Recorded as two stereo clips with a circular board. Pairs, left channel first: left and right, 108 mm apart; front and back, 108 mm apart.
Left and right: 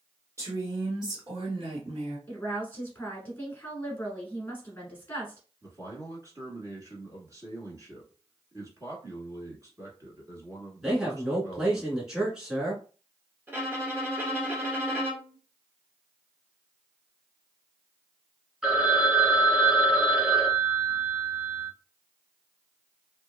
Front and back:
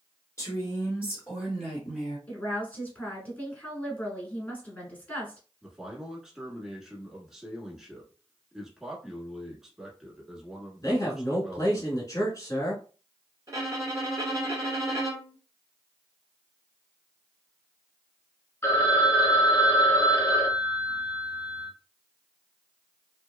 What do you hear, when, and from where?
0.4 s a woman speaking: 40° right, 1.3 m; by 2.2 s 80° right, 1.9 m
2.3 s a woman speaking: 50° left, 1.2 m
5.6 s a man speaking: 100° right, 1.1 m
10.8 s a man speaking: 10° right, 1.2 m
13.5 s a violin: 145° right, 1.1 m
18.6 s a phone ringing: 15° right, 1.1 m